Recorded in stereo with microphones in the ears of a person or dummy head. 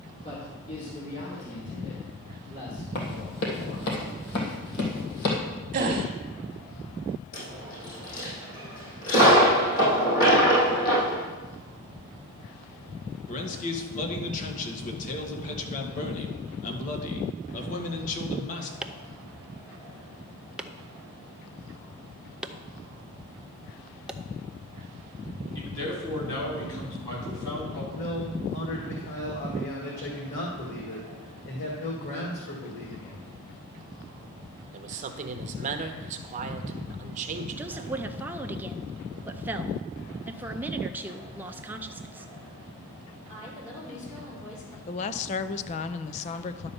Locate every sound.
0.2 s a man speaking: 35° left (ahead or behind), 2.5 m; by 4.0 s 70° left (ahead or behind), 3.5 m
3.0 s running footsteps: 55° left (ahead or behind), 2.5 m; by 5.4 s 50° left (ahead or behind), 3 m
5.7 s a gasp: 45° right (ahead or behind), 1.4 m
7.3 s a dropped coin: 45° left (ahead or behind), 5 m
13.3 s a man speaking: 40° left (ahead or behind), 1.7 m
18.8 s chopping: 5° right (ahead or behind), 0.6 m
25.6 s a man speaking: 20° left (ahead or behind), 5 m
27.9 s a man speaking: 50° left (ahead or behind), 1.8 m
34.7 s a man speaking: 40° right (ahead or behind), 1.0 m
37.6 s a woman speaking: 10° right (ahead or behind), 0.7 m
43.3 s a woman speaking: 40° left (ahead or behind), 4.5 m
44.9 s a woman speaking: 35° left (ahead or behind), 0.5 m